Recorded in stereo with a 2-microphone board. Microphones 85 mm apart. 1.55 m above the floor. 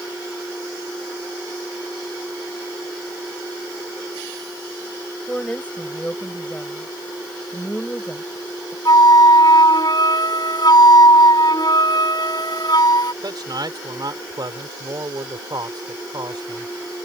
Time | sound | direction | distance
5.3 | a woman speaking | 15° left (ahead or behind) | ?
8.8 | a flute | 55° left (ahead or behind) | ?
13.2 | a man speaking | 55° right (ahead or behind) | ?